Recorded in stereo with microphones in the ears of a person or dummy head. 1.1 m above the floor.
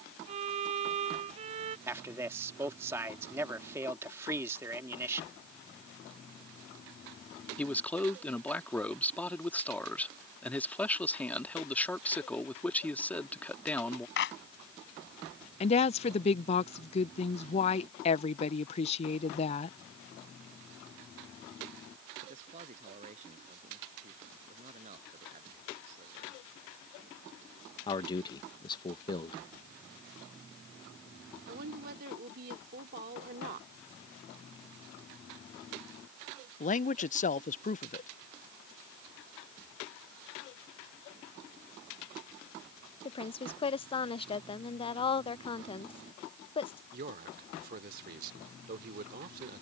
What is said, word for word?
After this, both sides never failed to freeze their ammunition. He was clothed in a black robe spotted with stars, and his fleshless hand held the sharp sickle with which he is said to cut down. And as for the big box of good things, why, everybody appreciated that. But this quasi-toleration of the institution was not enough for the advocates of slavery. Our duty is fulfilled. I wonder whether it will be a full ball or not. Language itself is proof of it. The prince was quite astonished at them and at all their contents. But Yorick, for this reason, though he would often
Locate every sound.
0.3 s a violin: 40° right (ahead or behind)
1.9 s a man speaking: 10° right (ahead or behind)
7.6 s a man speaking: 15° left (ahead or behind)
14.2 s a clap: 70° left (ahead or behind)
15.6 s a woman speaking: 30° left (ahead or behind)
22.2 s a man speaking: 40° right (ahead or behind)
27.9 s a man speaking: 30° left (ahead or behind)
31.5 s a woman speaking: 55° right (ahead or behind)
36.6 s a man speaking: 30° left (ahead or behind)
43.0 s a woman speaking: 25° left (ahead or behind)
46.9 s a man speaking: 50° right (ahead or behind)